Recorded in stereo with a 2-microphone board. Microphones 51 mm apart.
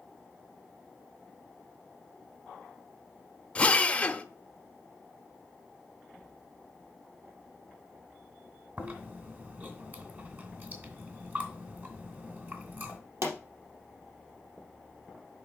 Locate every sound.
3.5 s a drill: 25° left (ahead or behind), 0.9 m
8.8 s chewing: 40° right (ahead or behind), 2.0 m
13.2 s a pop: 65° right (ahead or behind), 3.5 m